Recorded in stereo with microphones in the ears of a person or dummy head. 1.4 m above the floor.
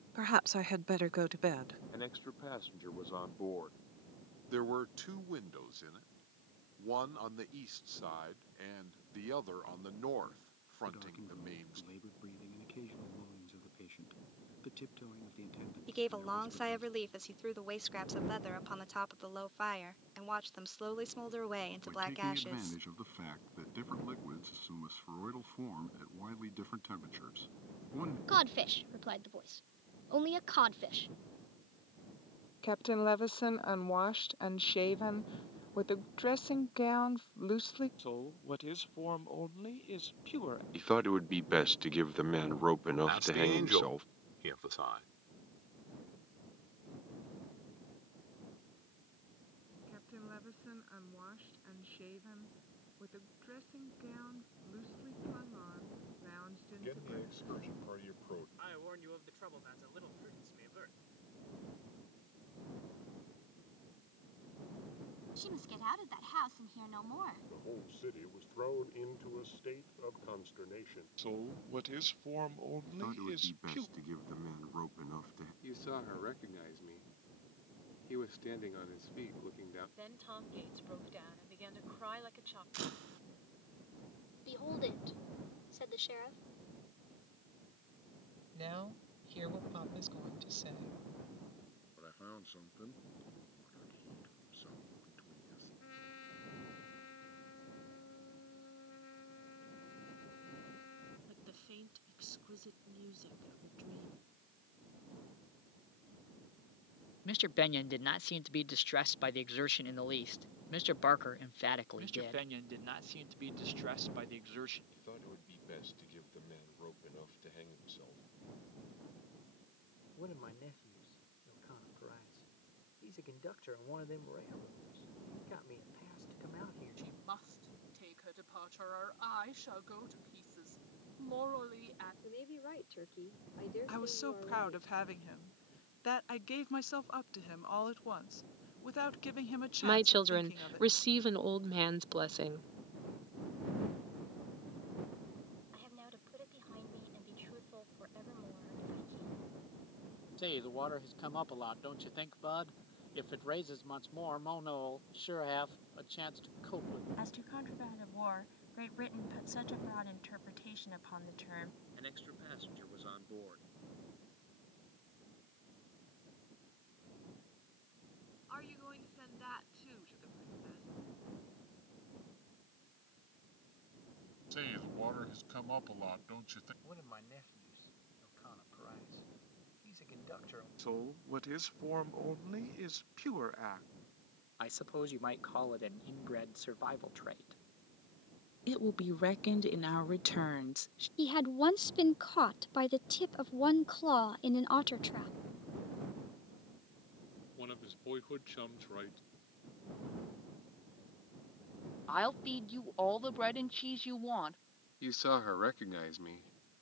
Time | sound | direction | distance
0.1 | a woman speaking | 40° right (ahead or behind) | ?
1.9 | a man speaking | 25° left (ahead or behind) | ?
4.5 | a man speaking | 60° right (ahead or behind) | ?
10.9 | a man speaking | 40° left (ahead or behind) | ?
15.9 | a woman speaking | 5° right (ahead or behind) | ?
21.9 | a man speaking | 5° right (ahead or behind) | ?
28.3 | a woman speaking | 55° right (ahead or behind) | ?
32.6 | a woman speaking | 25° left (ahead or behind) | ?
38.0 | a man speaking | 35° left (ahead or behind) | ?
40.7 | a man speaking | centre (ahead or behind) | ?
43.0 | a man speaking | 60° right (ahead or behind) | ?
49.9 | a woman speaking | 5° right (ahead or behind) | ?
56.7 | a man speaking | 55° left (ahead or behind) | ?
58.6 | a man speaking | 55° right (ahead or behind) | ?
65.4 | a woman speaking | 65° right (ahead or behind) | ?
67.5 | a man speaking | 45° left (ahead or behind) | ?
71.2 | a man speaking | 50° right (ahead or behind) | ?
72.9 | a man speaking | 65° right (ahead or behind) | ?
75.6 | a man speaking | 50° left (ahead or behind) | ?
80.0 | a woman speaking | 5° right (ahead or behind) | ?
82.7 | a camera shutter | 60° right (ahead or behind) | ?
84.5 | a woman speaking | 65° left (ahead or behind) | ?
88.5 | a woman speaking | 35° right (ahead or behind) | ?
92.0 | a man speaking | 15° left (ahead or behind) | ?
95.8 | a trumpet | 80° left | ?
101.3 | a woman speaking | 80° right | ?
107.2 | a man speaking | 55° left (ahead or behind) | ?
112.0 | a man speaking | 65° right (ahead or behind) | ?
114.9 | a man speaking | 45° left (ahead or behind) | ?
120.2 | a man speaking | 55° left (ahead or behind) | ?
127.0 | a woman speaking | 50° right (ahead or behind) | ?
132.2 | a woman speaking | 55° left (ahead or behind) | ?
133.9 | a woman speaking | 85° left | ?
139.8 | a woman speaking | 30° right (ahead or behind) | ?
145.7 | a woman speaking | 10° right (ahead or behind) | ?
150.4 | a man speaking | 30° left (ahead or behind) | ?
157.2 | a woman speaking | 65° left (ahead or behind) | ?
162.0 | a man speaking | 25° right (ahead or behind) | ?
168.5 | a woman speaking | 5° left (ahead or behind) | ?
174.5 | a man speaking | 85° right | ?
176.8 | a man speaking | 20° left (ahead or behind) | ?
180.8 | a man speaking | 55° right (ahead or behind) | ?
184.6 | a man speaking | 65° left (ahead or behind) | ?
188.7 | a woman speaking | 65° left (ahead or behind) | ?
191.2 | a woman speaking | 25° left (ahead or behind) | ?
197.6 | a man speaking | 55° left (ahead or behind) | ?
202.1 | a woman speaking | 5° left (ahead or behind) | ?
205.0 | a man speaking | 80° left | ?